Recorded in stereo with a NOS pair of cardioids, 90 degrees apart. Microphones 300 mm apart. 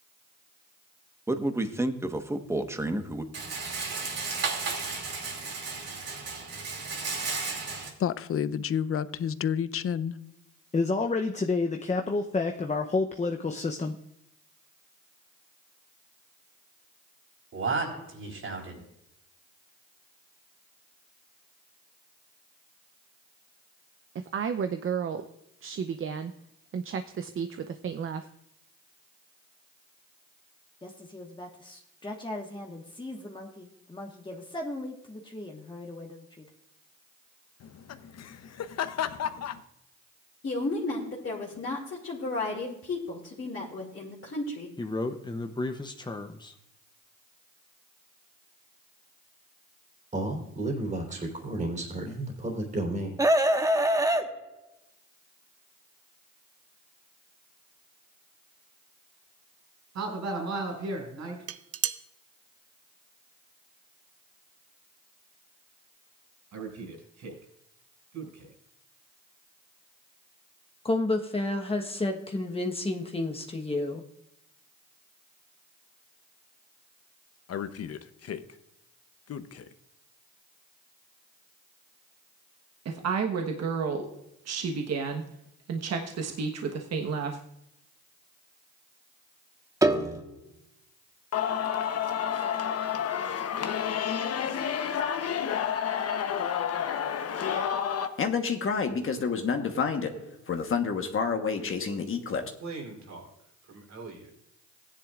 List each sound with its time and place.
1.3 s a man speaking: 10° right, 1.2 m
3.3 s a rattle: 55° right, 2.5 m
8.0 s a woman speaking: 50° left, 0.6 m
10.7 s a man speaking: 25° left, 0.7 m
17.5 s a man speaking: 55° right, 3.5 m
24.1 s a woman speaking: 45° right, 0.7 m
30.8 s a woman speaking: 15° left, 1.4 m
37.6 s laughter: 60° left, 0.9 m
40.4 s a woman speaking: 40° left, 2.5 m
44.8 s a man speaking: 15° left, 0.7 m
50.1 s a man speaking: 25° right, 3 m
53.2 s a scream: 10° right, 1.4 m
60.0 s a man speaking: 65° right, 5 m
61.5 s dishes clattering: 55° right, 0.6 m
66.5 s a man speaking: 70° right, 5.5 m
70.8 s a woman speaking: 20° left, 1.2 m
77.5 s a man speaking: 55° left, 0.9 m
82.8 s a woman speaking: 55° right, 1.3 m
89.8 s a piano: 10° right, 1.4 m
91.3 s singing: 55° left, 1.0 m
98.2 s a man speaking: 45° left, 1.2 m
102.6 s a man speaking: 65° right, 3.5 m